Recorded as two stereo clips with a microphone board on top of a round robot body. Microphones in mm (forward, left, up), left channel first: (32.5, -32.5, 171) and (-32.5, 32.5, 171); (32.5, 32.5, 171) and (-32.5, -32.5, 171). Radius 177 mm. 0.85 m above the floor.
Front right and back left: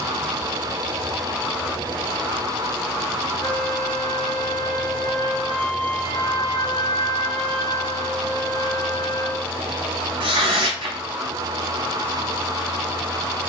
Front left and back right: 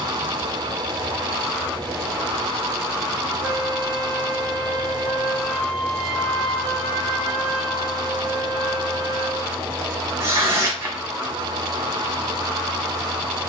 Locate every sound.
3.4 s a flute: 40° left, 2.5 m
10.2 s tearing paper: 170° left, 0.7 m